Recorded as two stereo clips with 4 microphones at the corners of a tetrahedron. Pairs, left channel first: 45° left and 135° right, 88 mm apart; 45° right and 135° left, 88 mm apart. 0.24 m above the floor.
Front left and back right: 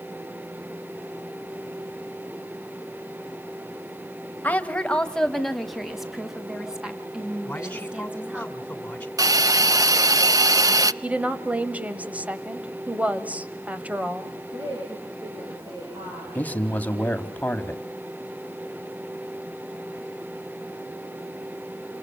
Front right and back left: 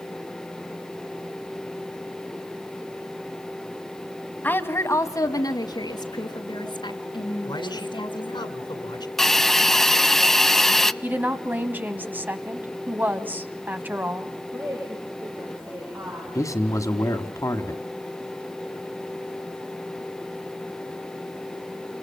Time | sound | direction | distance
4.4 | a woman speaking | 5° right | 1.5 m
7.4 | a man speaking | 25° right | 2.5 m
9.2 | a hiss | 130° right | 0.6 m
11.0 | a woman speaking | 170° left | 1.6 m
14.5 | a woman speaking | 165° right | 7.5 m
16.4 | a man speaking | 20° right | 1.9 m